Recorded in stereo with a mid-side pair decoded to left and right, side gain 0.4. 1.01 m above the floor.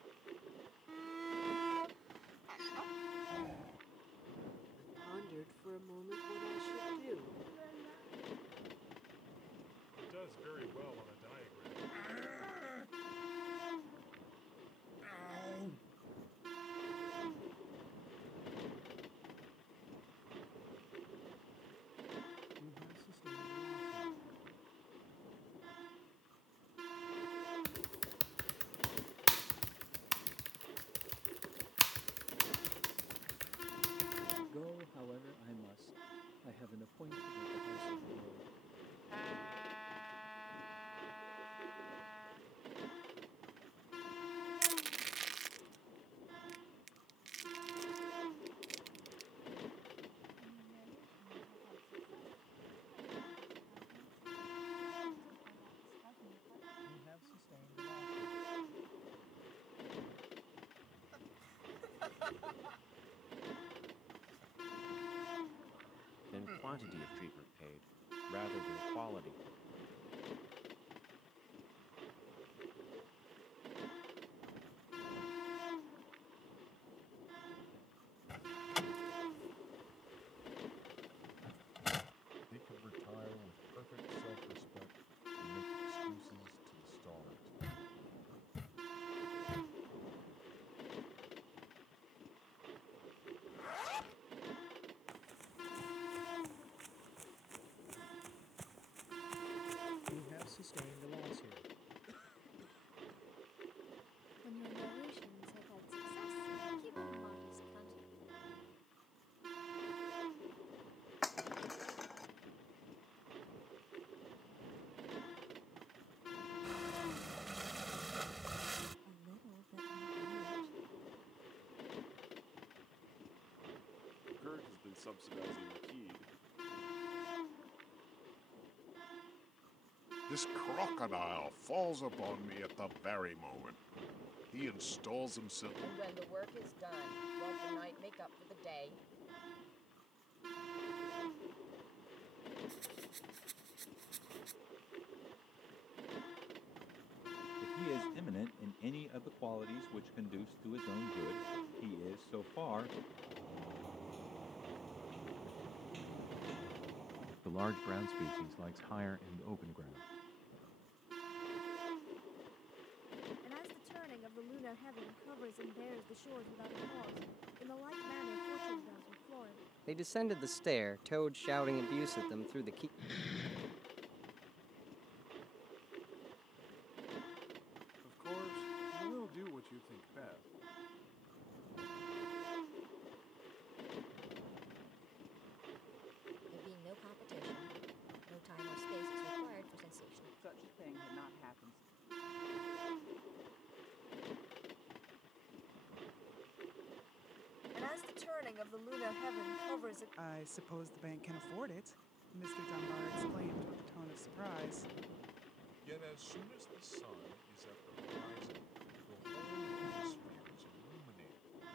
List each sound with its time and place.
0.9 s a shout: 35° right; by 2.9 s 60° right
3.3 s breathing: 30° right
4.8 s a woman speaking: 5° right
7.4 s a child speaking: 60° right
10.0 s a man speaking: 10° left
11.9 s a shout: 10° left
22.6 s a man speaking: 35° left
27.6 s typing on a keyboard: 10° right
34.5 s a man speaking: 25° right
39.1 s a trumpet: straight ahead
44.6 s crushing: 55° right
50.4 s a woman speaking: 70° right
56.9 s a man speaking: 45° left
60.8 s laughter: 65° right
66.3 s a man speaking: 15° left
72.9 s a cowbell: 50° left
78.3 s a door slam: 25° left
82.5 s a man speaking: 5° left
87.6 s a thud: 35° left
93.5 s a zipper: 55° left
95.1 s running footsteps: 30° right
100.1 s a man speaking: 50° left
102.1 s a cough: 20° left
104.4 s a woman speaking: 55° left
107.0 s a guitar: 20° right
111.2 s breaking glass: 15° left
116.6 s breathing: 20° right
119.0 s a woman speaking: 70° right
124.3 s a man speaking: 10° right
130.3 s a man speaking: 10° left
135.8 s a woman speaking: 20° right
142.7 s a rattle: 60° right
147.6 s a man speaking: 55° left
153.1 s a sliding door: 30° right
157.4 s a man speaking: 5° right
163.4 s a woman speaking: 60° left
169.9 s a man speaking: 15° right
173.0 s a door slam: 35° left
178.0 s a man speaking: 10° left
186.5 s a woman speaking: 55° right
190.4 s a woman speaking: 55° left
197.8 s a woman speaking: 5° right
200.2 s a woman speaking: 15° right
205.8 s a man speaking: 35° right